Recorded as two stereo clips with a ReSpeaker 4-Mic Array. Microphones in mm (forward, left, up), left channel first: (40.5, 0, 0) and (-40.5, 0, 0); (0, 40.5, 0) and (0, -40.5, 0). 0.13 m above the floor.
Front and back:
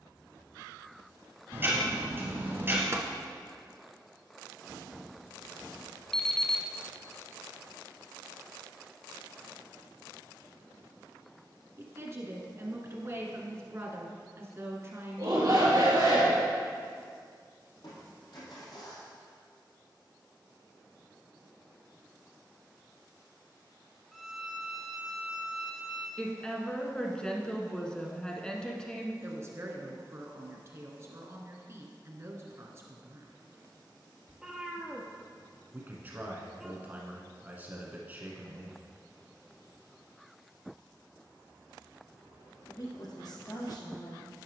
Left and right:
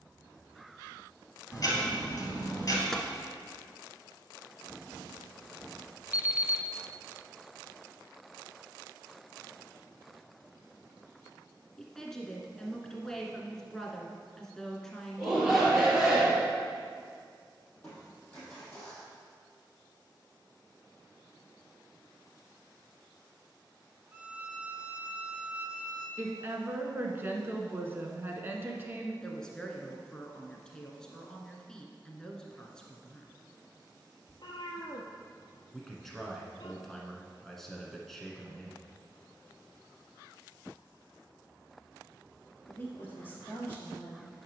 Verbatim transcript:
He fidgeted and looked away from his brother, as though trying to... If ever her gentle bosom had entertained... There was very little fur on their tails or on their feet, and those parts were black. We can try, old-timer, I said a bit shakenly. The week was an astonishing one.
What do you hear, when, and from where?
1.5 s ticking: 125° left, 2.5 m
2.9 s tapping: 170° left, 0.8 m
6.1 s an alarm clock: 70° right, 0.7 m
11.8 s a woman speaking: 165° left, 1.2 m
15.2 s a shout: 175° right, 2.5 m
17.7 s crushing: 10° left, 2.5 m
24.1 s a violin: 85° right, 1.4 m
26.2 s a woman speaking: 70° right, 1.1 m
29.2 s a woman speaking: 165° left, 1.2 m
34.3 s a cat meowing: 100° left, 1.3 m
35.7 s a man speaking: 170° left, 1.3 m
42.7 s a woman speaking: 25° left, 2 m